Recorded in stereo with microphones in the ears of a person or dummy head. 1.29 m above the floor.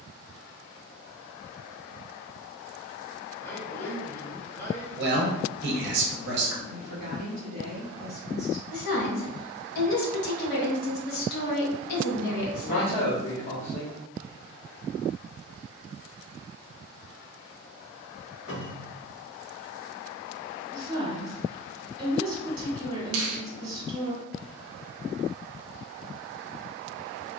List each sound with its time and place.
3.4 s a man speaking: 10° left (ahead or behind), 1.1 m
5.0 s a man speaking: 65° right (ahead or behind), 0.7 m
6.7 s a woman speaking: 55° left (ahead or behind), 1.6 m
8.7 s a woman speaking: 55° left (ahead or behind), 0.9 m
12.6 s a man speaking: 40° left (ahead or behind), 0.8 m
18.5 s a cupboard door: 70° left (ahead or behind), 1.4 m
20.7 s a woman speaking: 30° right (ahead or behind), 1.3 m
23.1 s a finger snap: 80° right, 0.5 m